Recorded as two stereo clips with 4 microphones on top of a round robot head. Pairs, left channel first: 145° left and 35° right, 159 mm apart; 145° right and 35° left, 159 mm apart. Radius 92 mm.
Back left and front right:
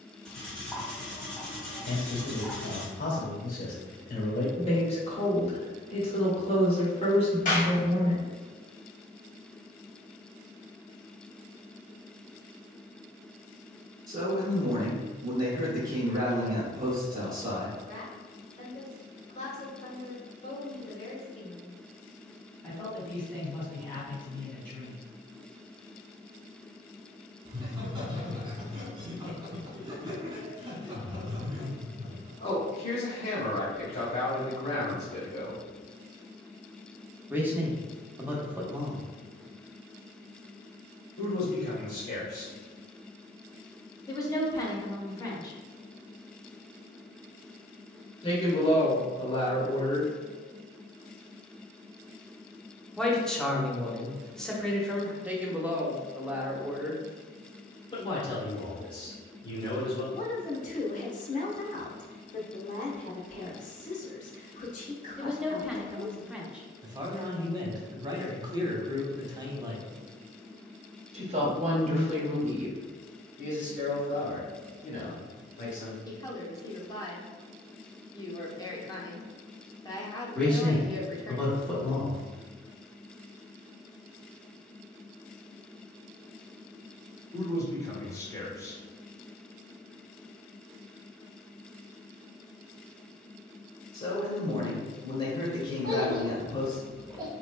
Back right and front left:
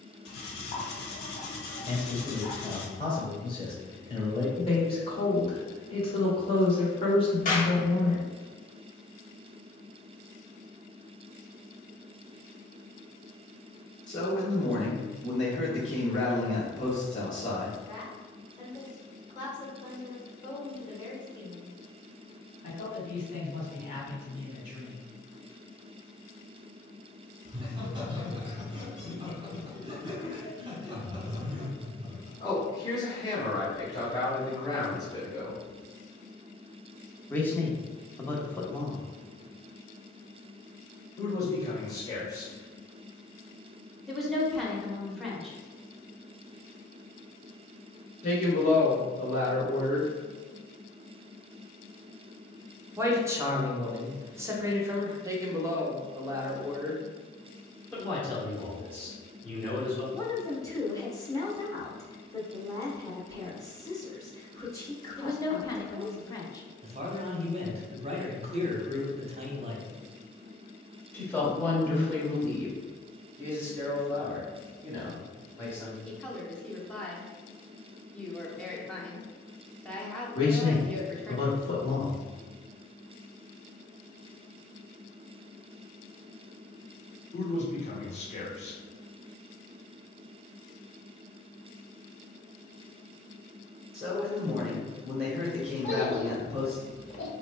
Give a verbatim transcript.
Absolutely. Uh, possible, he says, "In a way, the baby's cold. Its little clothes are frozen and won't warm it." So in the morning, when they heard the king rattling at the posts outside, Crack, tempest, claps of thunder, foam to the very ceiling. I felt that these things must be happening to me in a dream. Oh, here's a hammer I picked up out in the grounds a bit ago. Great snake, about a foot long. Food was becoming scarce. There was no panic among the French. Take him below, the latter ordered. Quite a charming woman, separated from her. Take him below, the latter ordered. But why tell you all this? You know it as well. One of them, too, had smelled out that the lad had a pair of scissors, which he cut There was no out panic among the French. The farther on he went, the brighter and clearer grew the tiny light. She felt wonderfully relieved. He is a sterile flower, you know, like some. He colored as he replied, "You were very kind, but I had Great no snake, idea of returning." About a foot long. Food was becoming scarce. So in the morning, when they heard the king rattling at the posts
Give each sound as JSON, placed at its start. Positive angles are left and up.
{"t": 0.2, "sound": "cutlery clinking", "azimuth_deg": -130, "distance_m": 1.3}
{"t": 1.9, "sound": "a man speaking", "azimuth_deg": 160, "distance_m": 1.8}
{"t": 4.6, "sound": "a woman speaking", "azimuth_deg": 175, "distance_m": 1.5}
{"t": 7.5, "sound": "a clap", "azimuth_deg": 180, "distance_m": 1.6}
{"t": 14.1, "sound": "a man speaking", "azimuth_deg": -90, "distance_m": 1.3}
{"t": 17.9, "sound": "a woman speaking", "azimuth_deg": 160, "distance_m": 1.9}
{"t": 22.6, "sound": "a man speaking", "azimuth_deg": -140, "distance_m": 1.6}
{"t": 27.4, "sound": "laughter", "azimuth_deg": 0, "distance_m": 1.6}
{"t": 32.4, "sound": "a man speaking", "azimuth_deg": 155, "distance_m": 1.8}
{"t": 37.3, "sound": "a man speaking", "azimuth_deg": -90, "distance_m": 0.8}
{"t": 41.2, "sound": "a man speaking", "azimuth_deg": 155, "distance_m": 1.9}
{"t": 44.1, "sound": "a woman speaking", "azimuth_deg": 125, "distance_m": 0.9}
{"t": 48.2, "sound": "a woman speaking", "azimuth_deg": -165, "distance_m": 1.5}
{"t": 53.0, "sound": "a man speaking", "azimuth_deg": 65, "distance_m": 0.8}
{"t": 55.2, "sound": "a woman speaking", "azimuth_deg": 25, "distance_m": 0.7}
{"t": 57.9, "sound": "a man speaking", "azimuth_deg": 145, "distance_m": 1.0}
{"t": 60.1, "sound": "a woman speaking", "azimuth_deg": 155, "distance_m": 1.1}
{"t": 65.2, "sound": "a woman speaking", "azimuth_deg": -115, "distance_m": 0.8}
{"t": 66.8, "sound": "a man speaking", "azimuth_deg": 20, "distance_m": 0.9}
{"t": 71.1, "sound": "a woman speaking", "azimuth_deg": -70, "distance_m": 1.2}
{"t": 73.4, "sound": "a man speaking", "azimuth_deg": 145, "distance_m": 1.9}
{"t": 76.0, "sound": "a woman speaking", "azimuth_deg": 140, "distance_m": 0.8}
{"t": 80.3, "sound": "a man speaking", "azimuth_deg": -140, "distance_m": 1.0}
{"t": 87.3, "sound": "a man speaking", "azimuth_deg": -150, "distance_m": 1.0}
{"t": 93.9, "sound": "a man speaking", "azimuth_deg": 120, "distance_m": 0.9}
{"t": 95.8, "sound": "a child speaking", "azimuth_deg": -100, "distance_m": 1.0}